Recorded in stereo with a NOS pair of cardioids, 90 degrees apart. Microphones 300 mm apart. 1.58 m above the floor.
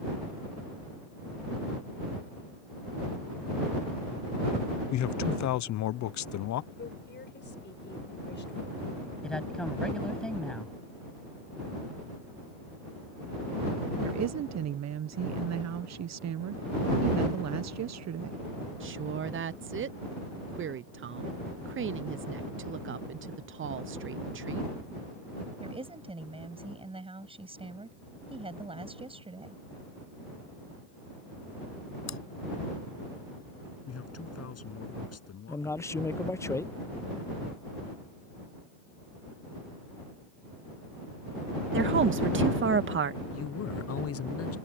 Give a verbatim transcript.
We have two thousand more books than what? It had become a regular thing now. There isn't any Mamsie in the house, she stammered. We had the last yesterday. Sure that's it? Queried Tom, craning his neck to look up into the tall, straight tree. There isn't any Mamsie in the house, she stammered. He had the last yesterday. We have two thousand more books than what? I'm not a shoemaker by trade. Their homes were too far apart. You were always a legend.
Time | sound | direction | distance
4.9 | a man speaking | 65° left | ?
6.7 | a woman speaking | 35° left | ?
9.2 | a woman speaking | 5° left | ?
14.0 | a woman speaking | 60° right | ?
18.8 | a woman speaking | 40° right | ?
25.6 | a woman speaking | 20° right | ?
32.1 | chewing | 65° left | ?
33.9 | a man speaking | 55° left | ?
35.5 | a man speaking | 10° left | ?
41.7 | a woman speaking | 40° right | ?
43.3 | a man speaking | 50° left | ?